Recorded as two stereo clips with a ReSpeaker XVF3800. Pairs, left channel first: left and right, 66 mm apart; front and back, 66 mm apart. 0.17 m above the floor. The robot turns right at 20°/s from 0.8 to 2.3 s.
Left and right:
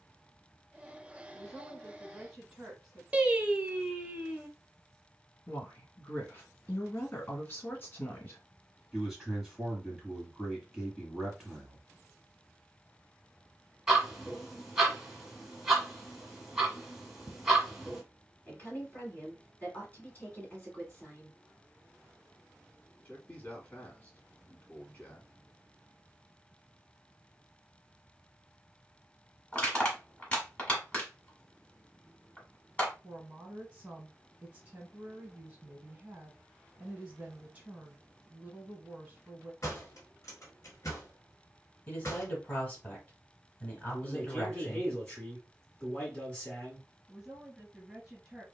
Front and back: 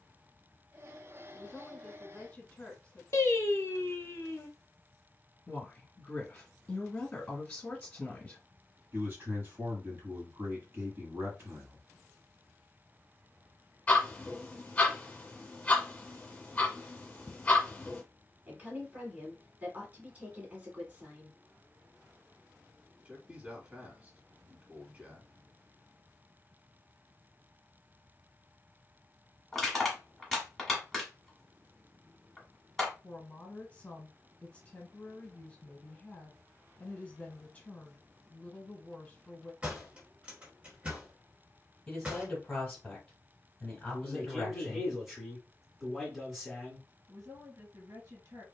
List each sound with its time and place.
1.3 s a woman speaking: 40° right, 1.1 m; by 3.0 s 20° right, 1.1 m
3.1 s singing: 25° right, 0.6 m
5.5 s a woman speaking: 55° left, 1.6 m
8.9 s a man speaking: straight behind, 1.8 m
13.9 s ticking: 15° right, 1.2 m
18.5 s a woman speaking: 130° left, 1.8 m
23.1 s a man speaking: 125° left, 1.3 m
29.5 s crushing: 75° left, 1.3 m
33.0 s a woman speaking: 40° right, 1.3 m
39.6 s a door slam: 115° left, 1.4 m
41.9 s a man speaking: 60° left, 1.8 m
43.9 s a man speaking: 105° left, 1.6 m
47.1 s a woman speaking: 170° right, 2 m